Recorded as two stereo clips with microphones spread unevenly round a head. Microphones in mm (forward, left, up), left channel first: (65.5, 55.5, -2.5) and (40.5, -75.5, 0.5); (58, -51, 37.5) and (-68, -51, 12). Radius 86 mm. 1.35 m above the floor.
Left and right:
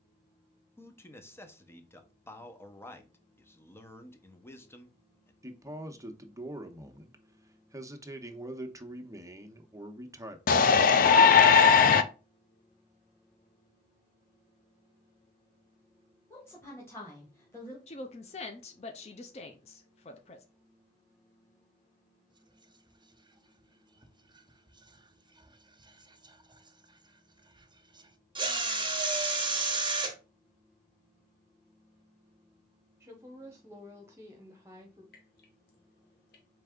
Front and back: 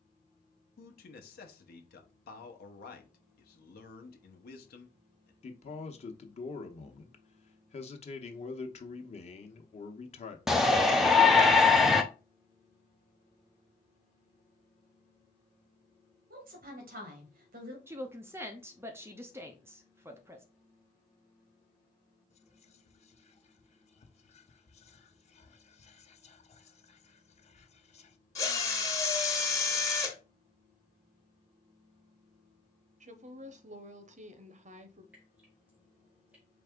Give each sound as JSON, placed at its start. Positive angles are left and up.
{"t": 0.8, "sound": "a man speaking", "azimuth_deg": 5, "distance_m": 1.0}
{"t": 5.4, "sound": "a man speaking", "azimuth_deg": -35, "distance_m": 0.9}
{"t": 10.5, "sound": "a shout", "azimuth_deg": 100, "distance_m": 0.5}
{"t": 16.3, "sound": "a woman speaking", "azimuth_deg": 155, "distance_m": 1.4}
{"t": 17.9, "sound": "a woman speaking", "azimuth_deg": 120, "distance_m": 0.6}
{"t": 22.3, "sound": "whispering", "azimuth_deg": -40, "distance_m": 0.9}
{"t": 28.4, "sound": "a drill", "azimuth_deg": -50, "distance_m": 1.1}
{"t": 33.0, "sound": "a woman speaking", "azimuth_deg": -175, "distance_m": 0.8}
{"t": 35.1, "sound": "dripping", "azimuth_deg": 100, "distance_m": 1.1}